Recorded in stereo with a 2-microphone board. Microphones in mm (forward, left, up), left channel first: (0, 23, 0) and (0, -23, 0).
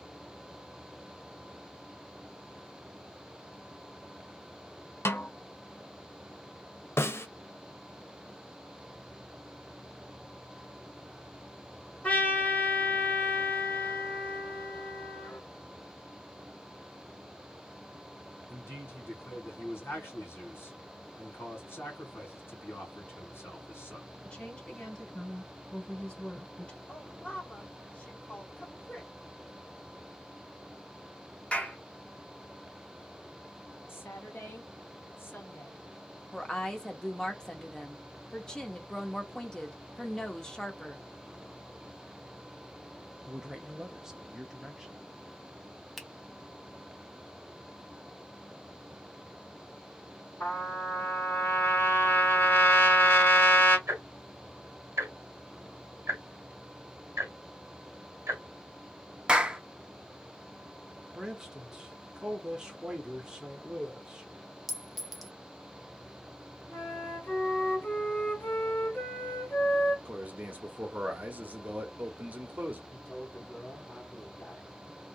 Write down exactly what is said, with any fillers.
Indeed, he declared that he was actually Zeus, and caused sacrifices to be offered to himself, his son. A change began to come over his work, which called lava, she called comfort. Saturday, Sunday. Her eyes had blue marks under them. Her chin had grown more pointed, her nose sharper. I would write you letters in your direction. For instance, coldest waiter, Saint Louis. Players dance before her eyes as the gullet opens and closes.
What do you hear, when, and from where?
5.0 s a snare drum: 65° left (ahead or behind), 0.7 m
7.0 s a snare drum: 65° left (ahead or behind), 0.5 m
12.0 s a trumpet: 30° left (ahead or behind), 1.2 m
18.5 s a man speaking: 60° left (ahead or behind), 2.5 m
24.2 s a woman speaking: 25° left (ahead or behind), 1.8 m
26.9 s a woman speaking: 35° left (ahead or behind), 1.6 m
31.5 s a clap: 30° left (ahead or behind), 0.8 m
33.9 s a woman speaking: 60° left (ahead or behind), 1.2 m
36.3 s a woman speaking: 15° left (ahead or behind), 0.9 m
43.2 s a man speaking: 10° right (ahead or behind), 0.6 m
46.0 s a finger snap: 5° left (ahead or behind), 0.6 m
50.4 s a trumpet: 50° left (ahead or behind), 2 m
53.9 s ticking: 80° right, 1.0 m
59.3 s a clap: 20° right (ahead or behind), 0.6 m
61.1 s a man speaking: 10° right (ahead or behind), 0.9 m
64.7 s a clink: centre (ahead or behind), 0.6 m
66.7 s a flute: 45° left (ahead or behind), 1.8 m
70.0 s a man speaking: 35° right (ahead or behind), 1.0 m
72.9 s a man speaking: 20° left (ahead or behind), 1.7 m